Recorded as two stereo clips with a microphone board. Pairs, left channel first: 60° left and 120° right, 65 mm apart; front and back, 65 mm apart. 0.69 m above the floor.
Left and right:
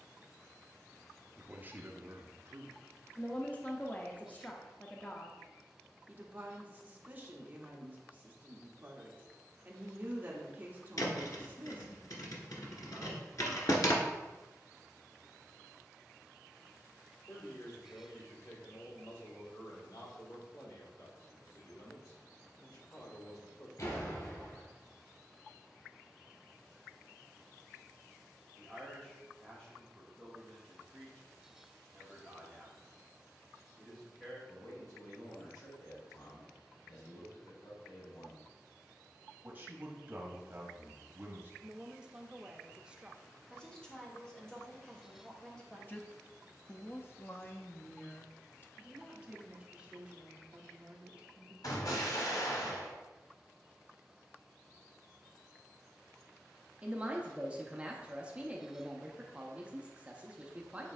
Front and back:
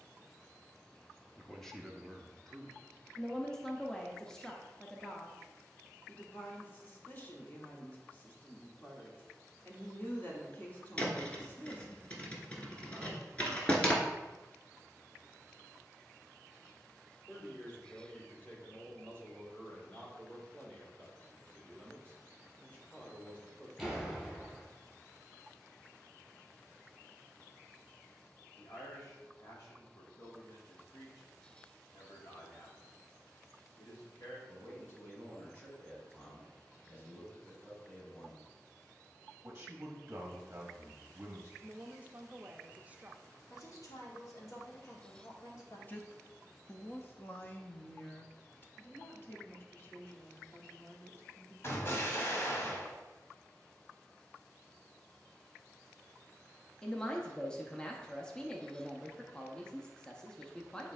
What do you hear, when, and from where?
1.4 s a man speaking: 75° right, 0.7 m; by 2.8 s 85° right, 1.7 m
3.2 s a woman speaking: 65° left, 0.7 m
6.1 s a woman speaking: 60° right, 1.4 m
11.0 s a thud: 70° left, 1.3 m
17.3 s a man speaking: 60° left, 2.5 m
23.8 s a door slam: 85° left, 3 m
28.6 s a man speaking: 15° right, 1.3 m
34.5 s a man speaking: 60° left, 3.5 m
39.4 s a man speaking: 145° right, 1.1 m
41.6 s a woman speaking: 170° right, 0.6 m
43.5 s a woman speaking: 15° right, 1.8 m
45.9 s a man speaking: 30° left, 0.6 m
48.8 s a woman speaking: 50° right, 1.3 m
51.6 s an explosion: 50° left, 1.5 m
56.8 s a man speaking: 70° right, 0.7 m